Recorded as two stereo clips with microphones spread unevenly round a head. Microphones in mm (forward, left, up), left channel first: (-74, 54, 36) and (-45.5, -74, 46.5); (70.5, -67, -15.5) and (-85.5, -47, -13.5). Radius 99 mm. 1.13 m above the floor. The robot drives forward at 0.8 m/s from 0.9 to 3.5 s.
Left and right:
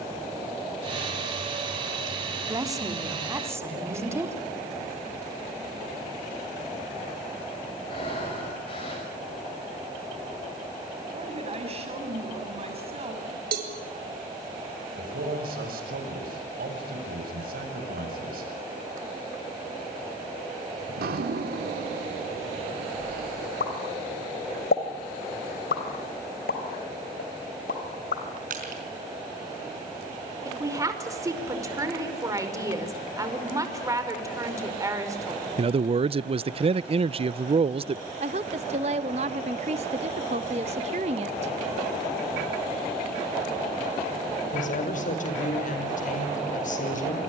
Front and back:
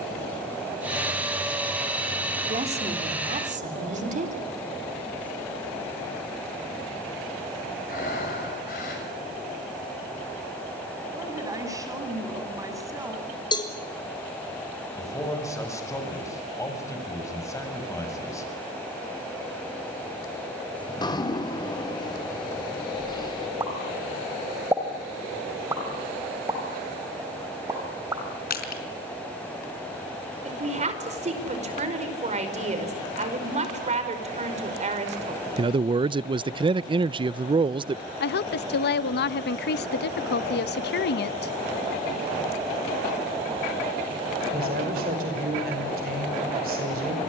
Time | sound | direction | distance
2.5 | a woman speaking | 140° right | 3 m
7.9 | breathing | 40° left | 6 m
11.1 | a woman speaking | 120° right | 7.5 m
13.5 | a cowbell | 70° right | 5 m
15.0 | a man speaking | 80° right | 7 m
20.8 | dripping | 70° right | 2 m
23.6 | a pop | 95° left | 2.5 m
28.5 | crushing | 30° right | 4.5 m
30.4 | a woman speaking | 145° right | 5 m
35.6 | a man speaking | 125° right | 0.5 m
38.2 | a woman speaking | 20° right | 0.9 m
44.5 | a woman speaking | 120° left | 5.5 m